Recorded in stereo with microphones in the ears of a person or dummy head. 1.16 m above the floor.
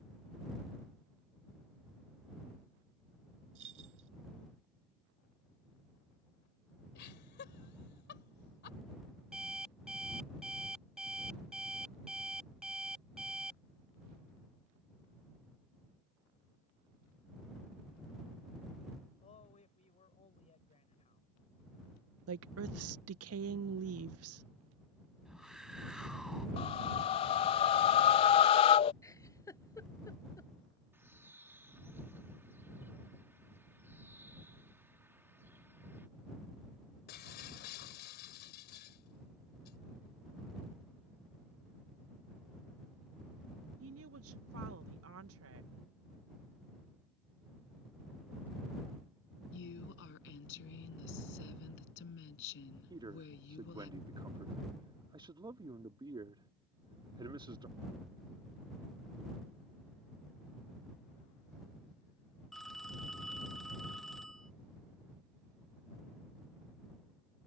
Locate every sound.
3.5 s keys jangling: 65° right (ahead or behind)
7.0 s laughter: 55° left (ahead or behind)
9.3 s an alarm clock: centre (ahead or behind)
19.2 s a man speaking: 35° left (ahead or behind)
22.3 s a woman speaking: 65° right (ahead or behind)
25.2 s a whoosh: 5° right (ahead or behind)
26.6 s a whoosh: 30° left (ahead or behind)
29.0 s a giggle: 15° left (ahead or behind)
30.9 s a bird: 10° right (ahead or behind)
37.1 s breaking glass: 55° left (ahead or behind)
43.8 s a woman speaking: 65° right (ahead or behind)
49.5 s a woman speaking: 65° left (ahead or behind)
52.9 s a man speaking: 25° right (ahead or behind)
62.5 s a phone ringing: centre (ahead or behind)